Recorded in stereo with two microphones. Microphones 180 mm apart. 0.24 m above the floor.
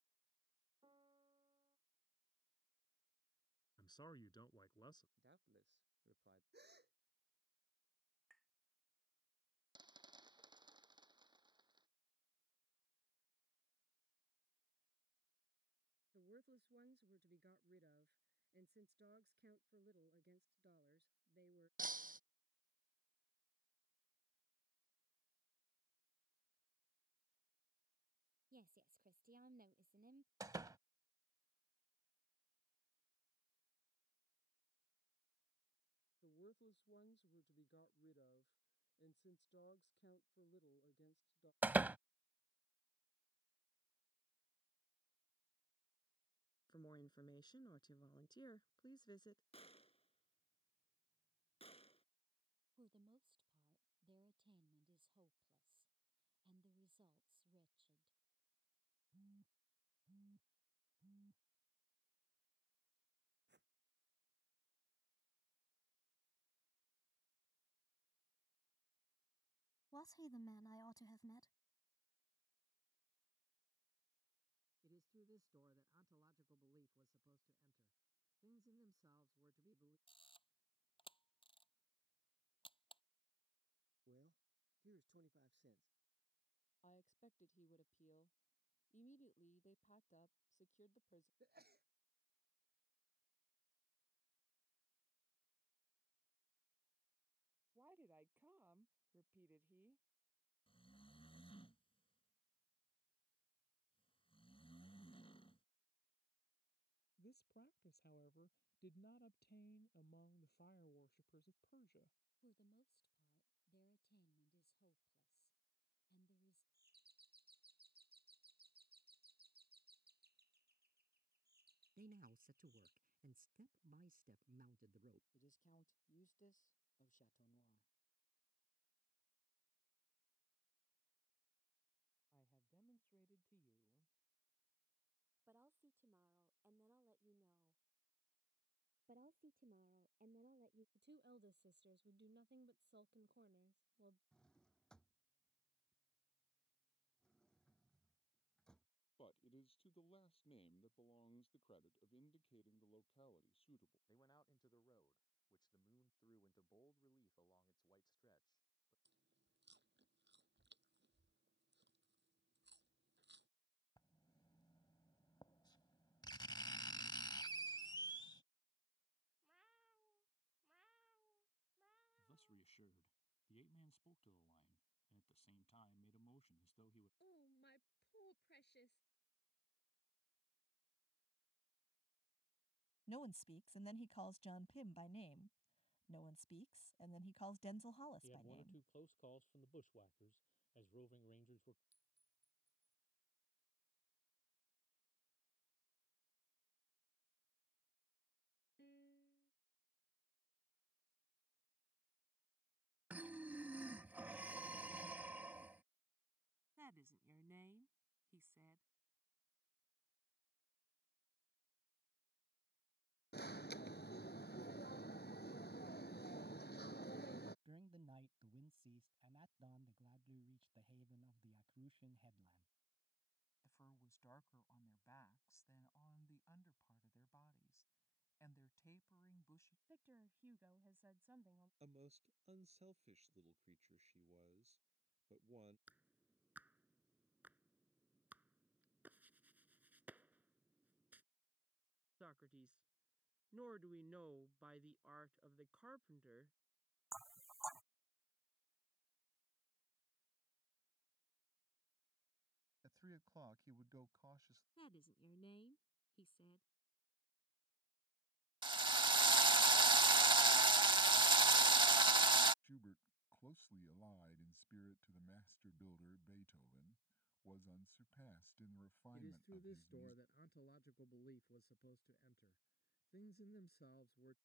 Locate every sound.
0.8 s a piano: 30° right (ahead or behind)
3.8 s a man speaking: 25° left (ahead or behind)
5.2 s a man speaking: 80° right
6.5 s a gasp: 65° right (ahead or behind)
8.3 s tapping: centre (ahead or behind)
9.8 s a rattle: 25° right (ahead or behind)
16.1 s a woman speaking: 70° right (ahead or behind)
21.8 s breaking glass: 50° right (ahead or behind)
28.5 s a woman speaking: 55° right (ahead or behind)
30.4 s a door slam: 20° right (ahead or behind)
36.2 s a woman speaking: 80° left
41.6 s a door slam: 10° right (ahead or behind)
46.7 s a woman speaking: 25° left (ahead or behind)
49.5 s a gunshot: 35° left (ahead or behind)
52.8 s a woman speaking: 25° right (ahead or behind)
59.1 s a phone buzzing: 30° right (ahead or behind)
63.5 s a whoosh: 75° right (ahead or behind)
69.9 s a woman speaking: 20° left (ahead or behind)
74.8 s a man speaking: 20° right (ahead or behind)
80.1 s a camera shutter: 30° left (ahead or behind)
84.1 s a man speaking: 85° right
86.8 s a woman speaking: 40° left (ahead or behind)
91.4 s a sneeze: 60° right (ahead or behind)
97.8 s a woman speaking: 10° right (ahead or behind)
100.7 s snoring: 30° left (ahead or behind)
107.2 s a woman speaking: 65° left (ahead or behind)
112.4 s a woman speaking: 65° left (ahead or behind)
116.7 s a doorbell: 65° right (ahead or behind)
122.0 s a man speaking: 55° right (ahead or behind)
125.3 s a man speaking: 45° left (ahead or behind)
132.3 s a man speaking: 10° left (ahead or behind)
135.5 s a woman speaking: 10° right (ahead or behind)
139.1 s a woman speaking: 50° right (ahead or behind)
140.9 s a woman speaking: 75° right (ahead or behind)
144.3 s a drawer: 5° left (ahead or behind)
149.2 s a man speaking: 30° left (ahead or behind)
154.1 s a man speaking: 20° left (ahead or behind)
159.1 s chewing: 75° right (ahead or behind)
164.0 s writing: 25° left (ahead or behind)
169.4 s a cat meowing: 5° right (ahead or behind)
172.2 s a man speaking: 35° left (ahead or behind)
177.2 s a woman speaking: 70° left (ahead or behind)
183.1 s a woman speaking: 35° left (ahead or behind)
188.2 s a man speaking: 45° left (ahead or behind)
191.9 s a clink: 70° right (ahead or behind)
198.8 s a piano: 70° left (ahead or behind)
203.1 s breathing: 10° right (ahead or behind)
206.8 s a woman speaking: 10° right (ahead or behind)
213.3 s an alarm: 65° left (ahead or behind)
217.7 s a man speaking: 30° right (ahead or behind)
223.6 s a woman speaking: 15° left (ahead or behind)
229.9 s a woman speaking: 10° right (ahead or behind)
231.8 s a man speaking: 35° right (ahead or behind)
235.9 s a clap: 10° right (ahead or behind)
242.2 s a man speaking: 5° right (ahead or behind)
247.1 s knocking: centre (ahead or behind)
252.8 s a man speaking: 20° right (ahead or behind)
254.8 s a woman speaking: 30° left (ahead or behind)
258.6 s a drill: 25° right (ahead or behind)
262.6 s a man speaking: 10° left (ahead or behind)
269.1 s a man speaking: 65° left (ahead or behind)